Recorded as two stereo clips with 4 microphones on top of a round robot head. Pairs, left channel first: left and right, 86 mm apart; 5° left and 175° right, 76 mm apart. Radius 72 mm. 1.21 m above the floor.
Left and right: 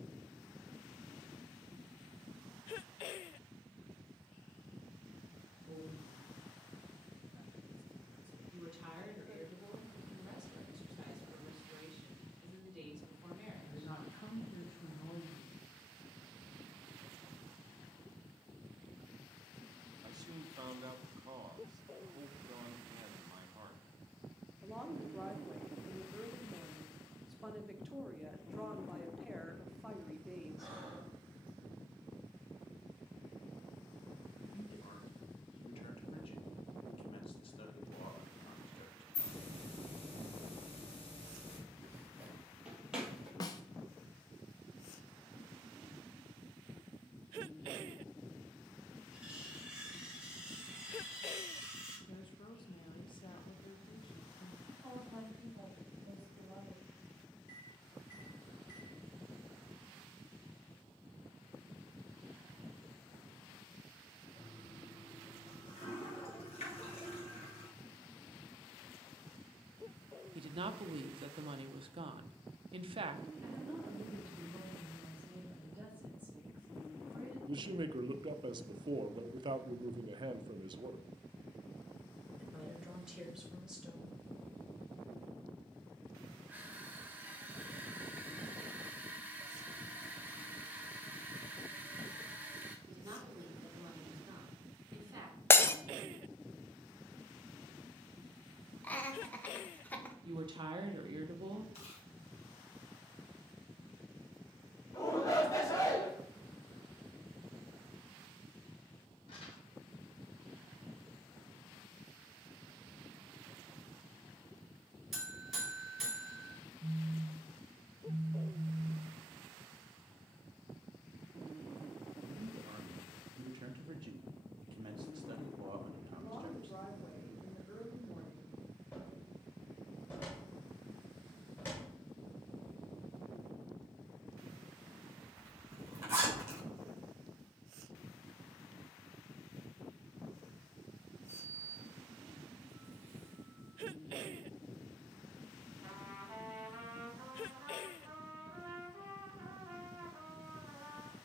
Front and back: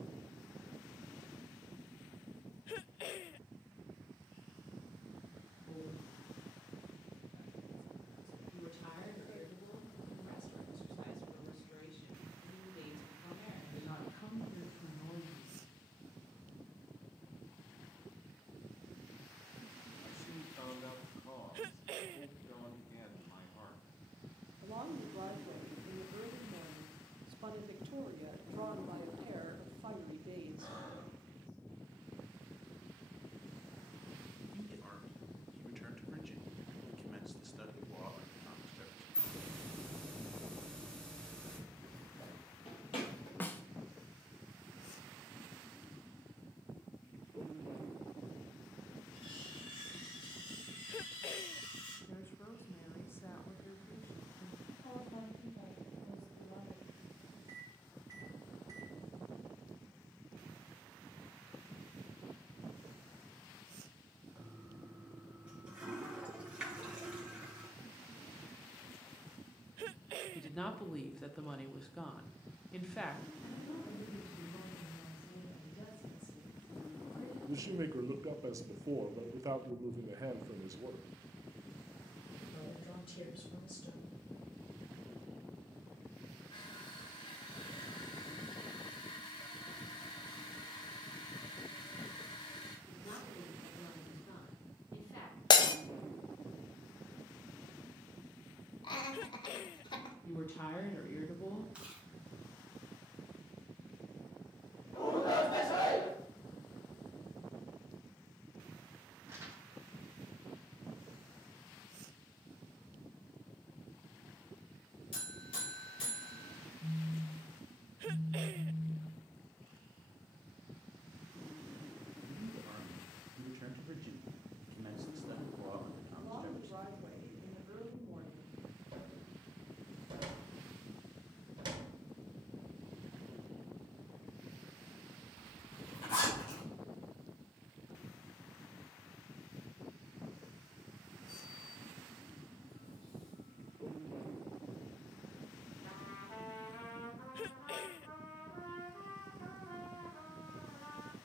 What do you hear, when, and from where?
5.7 s a man speaking: 50° right, 2.5 m; by 9.5 s 20° right, 5.5 m
8.5 s a woman speaking: 10° right, 5 m
13.7 s a woman speaking: 40° left, 1.4 m
20.0 s a man speaking: 50° right, 1.1 m
24.6 s a woman speaking: straight behind, 0.9 m
30.6 s breathing: 15° right, 5 m
34.4 s a man speaking: 95° left, 1.4 m
39.1 s a hiss: 85° left, 3 m
41.7 s footsteps: 115° right, 1.2 m; by 43.3 s 5° right, 2.5 m
43.4 s a snare drum: 60° left, 0.6 m
49.1 s cutlery clinking: 10° right, 3 m
52.1 s a woman speaking: 65° left, 1.0 m
54.7 s a woman speaking: 5° right, 4.5 m
57.5 s a microwave: 135° left, 2.5 m
64.3 s a toilet flushing: 105° left, 3 m
70.3 s a woman speaking: 80° right, 0.7 m
73.4 s a woman speaking: 20° right, 4 m
77.5 s a man speaking: 125° right, 0.6 m
82.4 s a woman speaking: 10° right, 4 m
86.5 s crushing: 30° right, 0.8 m
92.9 s a woman speaking: 45° right, 3.5 m
95.5 s breaking glass: 25° left, 0.6 m
98.8 s laughter: 20° left, 1.6 m
100.2 s a woman speaking: 60° right, 0.8 m
101.7 s chewing: 105° left, 2.5 m
104.9 s a shout: 40° left, 2.5 m
109.3 s crumpling: 125° left, 2.5 m
115.1 s a buzzer: 5° right, 5 m
116.8 s a phone buzzing: 30° right, 0.7 m
122.3 s a man speaking: 130° right, 0.5 m
126.2 s a woman speaking: 145° left, 2 m
128.9 s a cupboard door: 160° left, 2.0 m
135.4 s a zipper: 35° right, 4.5 m
141.3 s a sliding door: 30° right, 2 m
145.8 s a trumpet: 25° right, 4 m